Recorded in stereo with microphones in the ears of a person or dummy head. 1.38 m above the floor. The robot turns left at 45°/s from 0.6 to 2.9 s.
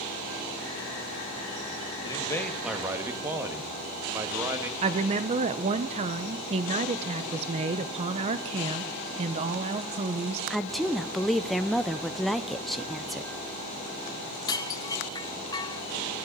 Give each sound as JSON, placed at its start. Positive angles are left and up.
{"t": 2.0, "sound": "a man speaking", "azimuth_deg": 20, "distance_m": 1.7}
{"t": 4.8, "sound": "a woman speaking", "side_deg": -35, "distance_m": 1.1}
{"t": 10.5, "sound": "a woman speaking", "side_deg": 0, "distance_m": 0.7}
{"t": 14.5, "sound": "dishes clattering", "side_deg": 20, "distance_m": 0.9}